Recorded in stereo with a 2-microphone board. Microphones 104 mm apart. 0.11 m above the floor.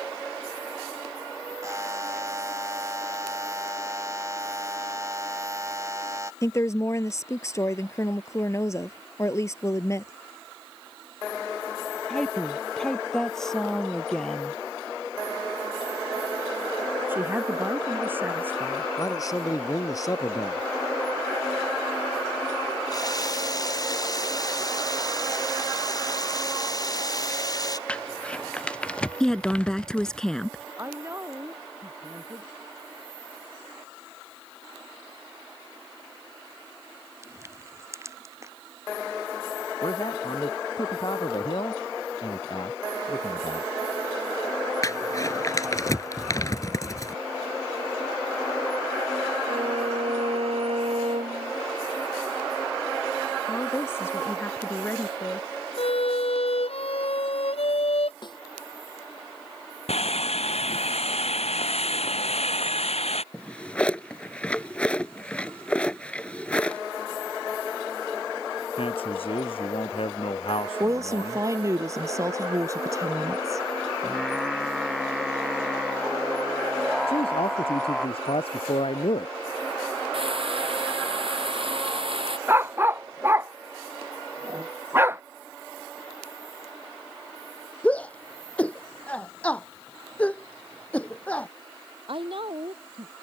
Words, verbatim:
I think there's more in this spook story than Colonel McClure knows of, or at least will admit. Piper, pipe that song again. She had the bite and was satisfied. Why don't somebody ring the supper bell? He had gone back to his camp. I know, he panted. Where's that? On the tippy top of the hill? No, it's not. Looking at that. All this is what you have to be ready for. Answers is you won't have no house. Boil some fine noodles in salted water for ten minutes. Geez, awful you took these spots before I knew it. I know.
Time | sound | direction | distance
1.6 | a buzzer | 30° right (ahead or behind) | ?
6.4 | a woman speaking | 30° left (ahead or behind) | ?
12.1 | a woman speaking | 5° left (ahead or behind) | ?
17.1 | a woman speaking | 20° right (ahead or behind) | ?
19.0 | a man speaking | 35° left (ahead or behind) | ?
22.9 | a running tap | 35° left (ahead or behind) | ?
27.9 | crumpling | 10° left (ahead or behind) | ?
29.2 | a woman speaking | 5° left (ahead or behind) | ?
30.8 | a woman speaking | 25° right (ahead or behind) | ?
37.2 | crushing | 30° right (ahead or behind) | ?
39.8 | a man speaking | 45° left (ahead or behind) | ?
44.8 | crumpling | 35° left (ahead or behind) | ?
49.5 | a violin | 75° right (ahead or behind) | ?
53.5 | a woman speaking | 25° left (ahead or behind) | ?
55.8 | a violin | 70° left (ahead or behind) | ?
58.2 | a snare drum | 45° left (ahead or behind) | ?
59.9 | sawing | 85° left | ?
63.3 | a drawer | 10° left (ahead or behind) | ?
68.8 | a man speaking | 60° left (ahead or behind) | ?
70.8 | a woman speaking | 30° right (ahead or behind) | ?
74.0 | singing | centre (ahead or behind) | ?
77.1 | a man speaking | 65° left (ahead or behind) | ?
80.1 | frying | 60° right (ahead or behind) | ?
82.5 | a dog barking | 20° right (ahead or behind) | ?
87.8 | a shout | 15° left (ahead or behind) | ?
92.1 | a woman speaking | 55° right (ahead or behind) | ?